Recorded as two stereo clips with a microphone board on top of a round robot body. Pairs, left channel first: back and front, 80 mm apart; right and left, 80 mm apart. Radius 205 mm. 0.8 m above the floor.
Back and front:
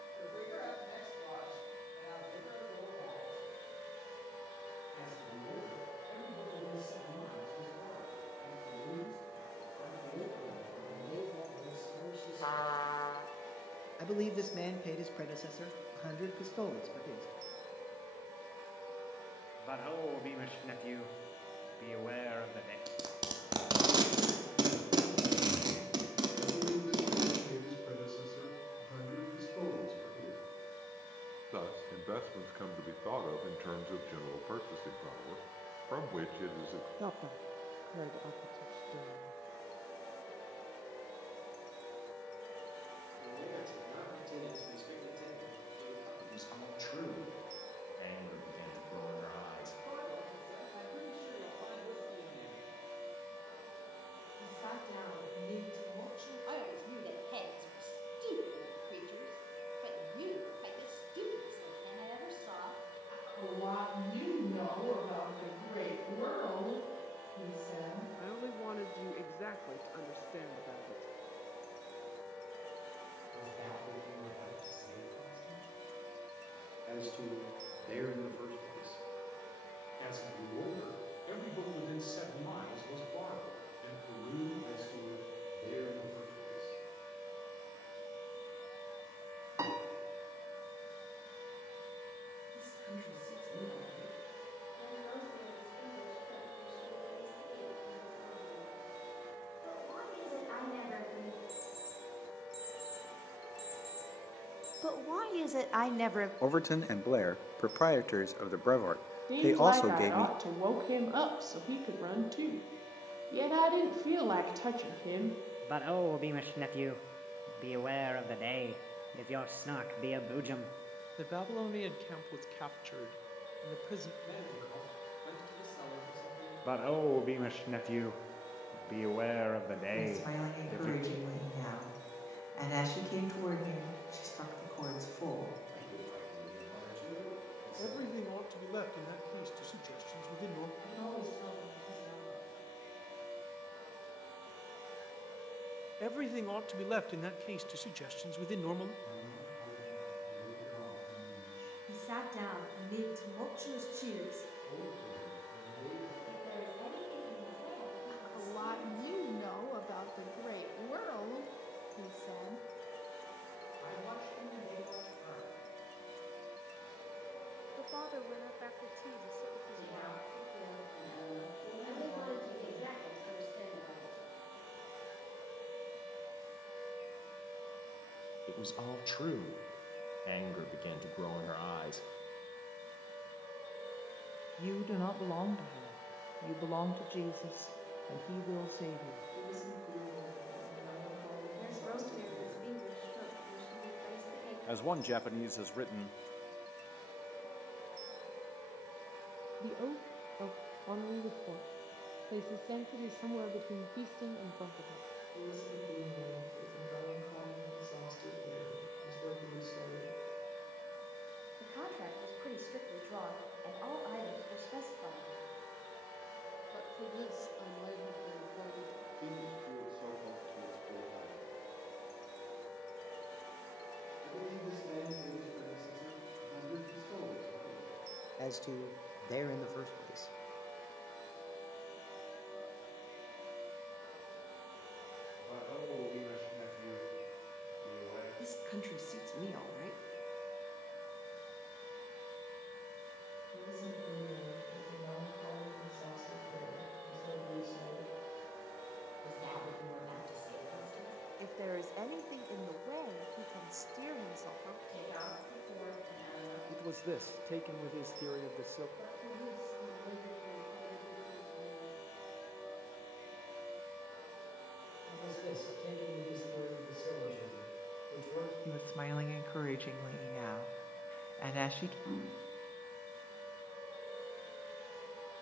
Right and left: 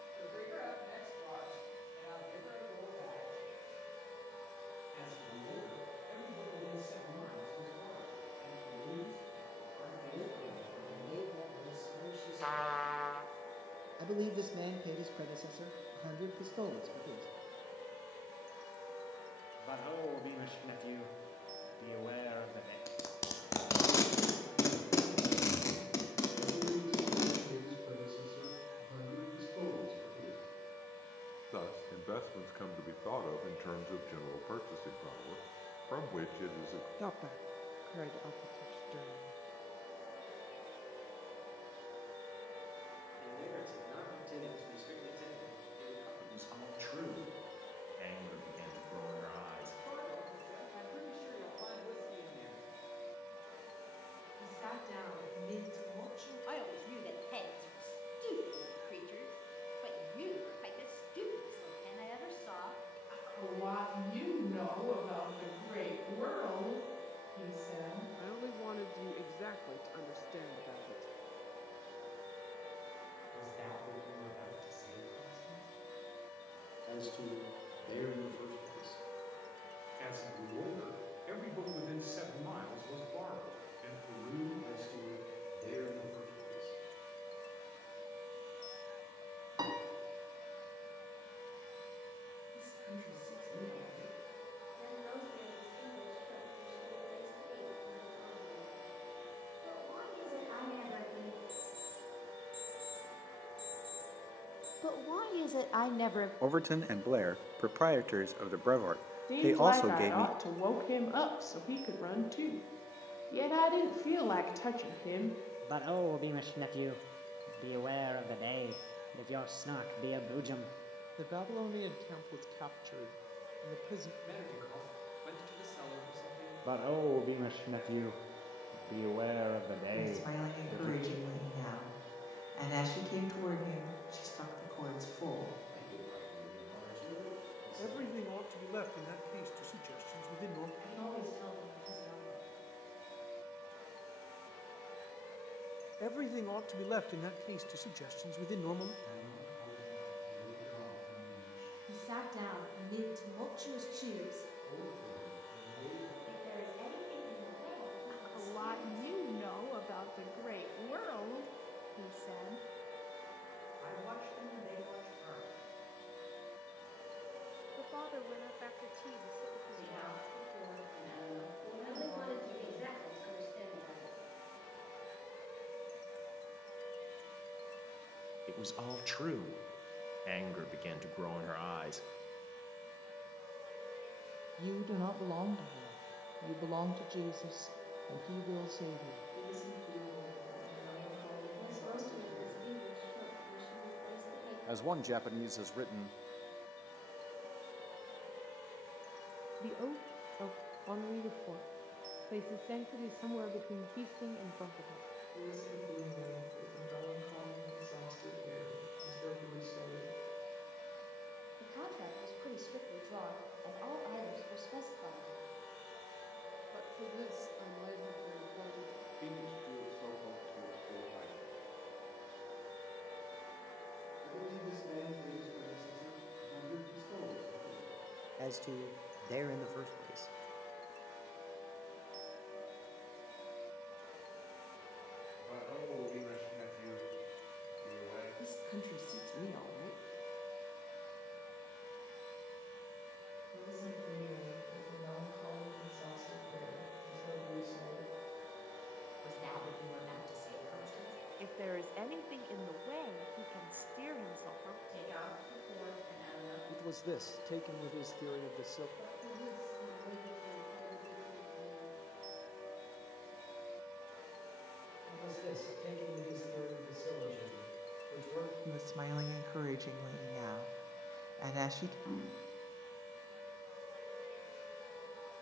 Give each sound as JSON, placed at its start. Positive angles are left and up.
{"t": 0.1, "sound": "a woman speaking", "azimuth_deg": 155, "distance_m": 7.5}
{"t": 4.9, "sound": "a man speaking", "azimuth_deg": -155, "distance_m": 4.0}
{"t": 10.1, "sound": "a man speaking", "azimuth_deg": 175, "distance_m": 7.0}
{"t": 12.4, "sound": "a trumpet", "azimuth_deg": 180, "distance_m": 1.0}
{"t": 14.0, "sound": "a man speaking", "azimuth_deg": 100, "distance_m": 1.1}
{"t": 19.6, "sound": "a man speaking", "azimuth_deg": -110, "distance_m": 1.6}
{"t": 22.9, "sound": "tape being pulled", "azimuth_deg": -35, "distance_m": 1.0}
{"t": 26.4, "sound": "a man speaking", "azimuth_deg": 95, "distance_m": 3.5}
{"t": 31.5, "sound": "a man speaking", "azimuth_deg": -50, "distance_m": 1.1}
{"t": 37.0, "sound": "a woman speaking", "azimuth_deg": 5, "distance_m": 0.5}
{"t": 43.2, "sound": "a man speaking", "azimuth_deg": 20, "distance_m": 3.5}
{"t": 46.2, "sound": "a man speaking", "azimuth_deg": 150, "distance_m": 2.5}
{"t": 49.9, "sound": "a man speaking", "azimuth_deg": -15, "distance_m": 2.5}
{"t": 54.4, "sound": "a woman speaking", "azimuth_deg": 175, "distance_m": 4.0}
{"t": 56.5, "sound": "a woman speaking", "azimuth_deg": -15, "distance_m": 1.8}
{"t": 63.1, "sound": "a woman speaking", "azimuth_deg": 180, "distance_m": 6.0}
{"t": 68.2, "sound": "a woman speaking", "azimuth_deg": -130, "distance_m": 0.7}
{"t": 73.3, "sound": "a woman speaking", "azimuth_deg": 5, "distance_m": 4.5}
{"t": 76.9, "sound": "a man speaking", "azimuth_deg": -75, "distance_m": 2.0}
{"t": 80.0, "sound": "a man speaking", "azimuth_deg": 160, "distance_m": 3.0}
{"t": 84.6, "sound": "a man speaking", "azimuth_deg": -155, "distance_m": 4.5}
{"t": 89.6, "sound": "a piano", "azimuth_deg": 50, "distance_m": 1.7}
{"t": 92.5, "sound": "a woman speaking", "azimuth_deg": 110, "distance_m": 6.0}
{"t": 94.8, "sound": "a woman speaking", "azimuth_deg": 170, "distance_m": 4.0}
{"t": 99.6, "sound": "a woman speaking", "azimuth_deg": 105, "distance_m": 6.5}
{"t": 101.5, "sound": "an alarm clock", "azimuth_deg": 85, "distance_m": 5.5}
{"t": 104.8, "sound": "a woman speaking", "azimuth_deg": -85, "distance_m": 0.8}
{"t": 106.4, "sound": "a man speaking", "azimuth_deg": 140, "distance_m": 0.5}
{"t": 109.3, "sound": "a woman speaking", "azimuth_deg": -40, "distance_m": 1.4}
{"t": 115.6, "sound": "a man speaking", "azimuth_deg": 65, "distance_m": 0.6}
{"t": 121.2, "sound": "a woman speaking", "azimuth_deg": 100, "distance_m": 0.8}
{"t": 124.2, "sound": "a man speaking", "azimuth_deg": 180, "distance_m": 3.0}
{"t": 126.7, "sound": "a man speaking", "azimuth_deg": 95, "distance_m": 0.7}
{"t": 129.9, "sound": "a woman speaking", "azimuth_deg": -130, "distance_m": 3.0}
{"t": 135.7, "sound": "a man speaking", "azimuth_deg": 65, "distance_m": 6.0}
{"t": 137.8, "sound": "a man speaking", "azimuth_deg": -150, "distance_m": 1.3}
{"t": 140.8, "sound": "a woman speaking", "azimuth_deg": -160, "distance_m": 5.0}
{"t": 146.0, "sound": "a man speaking", "azimuth_deg": -95, "distance_m": 0.7}
{"t": 149.0, "sound": "a man speaking", "azimuth_deg": 155, "distance_m": 8.0}
{"t": 151.9, "sound": "a woman speaking", "azimuth_deg": 55, "distance_m": 2.0}
{"t": 154.7, "sound": "a man speaking", "azimuth_deg": 145, "distance_m": 5.5}
{"t": 156.3, "sound": "a woman speaking", "azimuth_deg": 180, "distance_m": 7.5}
{"t": 158.1, "sound": "a woman speaking", "azimuth_deg": -145, "distance_m": 1.1}
{"t": 163.8, "sound": "a man speaking", "azimuth_deg": 155, "distance_m": 3.0}
{"t": 167.8, "sound": "a woman speaking", "azimuth_deg": 30, "distance_m": 1.0}
{"t": 169.7, "sound": "a woman speaking", "azimuth_deg": -175, "distance_m": 3.0}
{"t": 171.8, "sound": "a woman speaking", "azimuth_deg": -165, "distance_m": 8.0}
{"t": 178.5, "sound": "a man speaking", "azimuth_deg": 175, "distance_m": 0.7}
{"t": 184.6, "sound": "a woman speaking", "azimuth_deg": 115, "distance_m": 0.7}
{"t": 189.3, "sound": "a woman speaking", "azimuth_deg": -40, "distance_m": 4.0}
{"t": 191.6, "sound": "a woman speaking", "azimuth_deg": 105, "distance_m": 2.5}
{"t": 194.7, "sound": "a man speaking", "azimuth_deg": 125, "distance_m": 0.6}
{"t": 199.6, "sound": "a woman speaking", "azimuth_deg": 25, "distance_m": 0.7}
{"t": 205.3, "sound": "a woman speaking", "azimuth_deg": -165, "distance_m": 3.5}
{"t": 211.6, "sound": "a woman speaking", "azimuth_deg": 60, "distance_m": 2.5}
{"t": 216.7, "sound": "a woman speaking", "azimuth_deg": 135, "distance_m": 1.6}
{"t": 219.0, "sound": "a man speaking", "azimuth_deg": -15, "distance_m": 1.9}
{"t": 224.2, "sound": "a man speaking", "azimuth_deg": 75, "distance_m": 3.5}
{"t": 228.4, "sound": "a man speaking", "azimuth_deg": 140, "distance_m": 0.8}
{"t": 235.4, "sound": "a man speaking", "azimuth_deg": 170, "distance_m": 6.5}
{"t": 238.4, "sound": "a woman speaking", "azimuth_deg": -95, "distance_m": 1.3}
{"t": 243.5, "sound": "a woman speaking", "azimuth_deg": -170, "distance_m": 4.5}
{"t": 249.2, "sound": "a woman speaking", "azimuth_deg": 5, "distance_m": 4.5}
{"t": 251.4, "sound": "a woman speaking", "azimuth_deg": 30, "distance_m": 0.9}
{"t": 254.9, "sound": "a woman speaking", "azimuth_deg": 160, "distance_m": 6.5}
{"t": 256.7, "sound": "a man speaking", "azimuth_deg": -55, "distance_m": 0.8}
{"t": 259.0, "sound": "a woman speaking", "azimuth_deg": 50, "distance_m": 2.5}
{"t": 265.1, "sound": "a man speaking", "azimuth_deg": -170, "distance_m": 5.0}
{"t": 268.6, "sound": "a woman speaking", "azimuth_deg": 115, "distance_m": 0.9}
{"t": 272.1, "sound": "knocking", "azimuth_deg": 180, "distance_m": 5.5}